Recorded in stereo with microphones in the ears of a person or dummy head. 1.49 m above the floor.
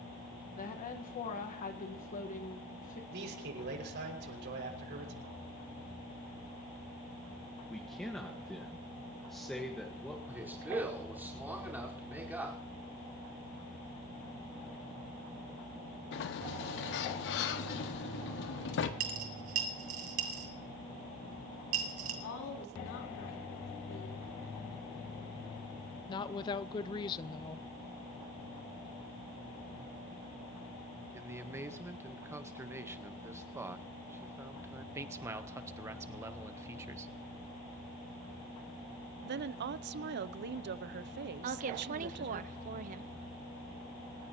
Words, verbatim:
That amphora had been floating fifty These Katie laid aside to enjoy after her routine. We cannot, then, say that what Okay, still was long enough to make up. All was not right with Lee. Not without good reason, though. In the amazement and consternation of this thought, she found time. A faint smile touched the rat's malevolent features. Then an odd smile gleamed over her face. I'll get twenty-four for him.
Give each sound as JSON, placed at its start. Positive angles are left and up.
{"t": 0.6, "sound": "a woman speaking", "side_deg": 40, "distance_m": 1.6}
{"t": 3.1, "sound": "a man speaking", "side_deg": -65, "distance_m": 6.0}
{"t": 7.7, "sound": "a man speaking", "side_deg": -5, "distance_m": 1.5}
{"t": 10.3, "sound": "a man speaking", "side_deg": -10, "distance_m": 4.5}
{"t": 16.1, "sound": "a sliding door", "side_deg": 55, "distance_m": 1.4}
{"t": 19.0, "sound": "a dropped coin", "side_deg": -40, "distance_m": 1.7}
{"t": 22.2, "sound": "a woman speaking", "side_deg": 75, "distance_m": 3.5}
{"t": 26.1, "sound": "a woman speaking", "side_deg": 20, "distance_m": 0.5}
{"t": 31.1, "sound": "a man speaking", "side_deg": -15, "distance_m": 1.2}
{"t": 35.0, "sound": "a man speaking", "side_deg": -20, "distance_m": 1.0}
{"t": 39.2, "sound": "a woman speaking", "side_deg": -55, "distance_m": 0.6}
{"t": 41.4, "sound": "a woman speaking", "side_deg": -50, "distance_m": 0.8}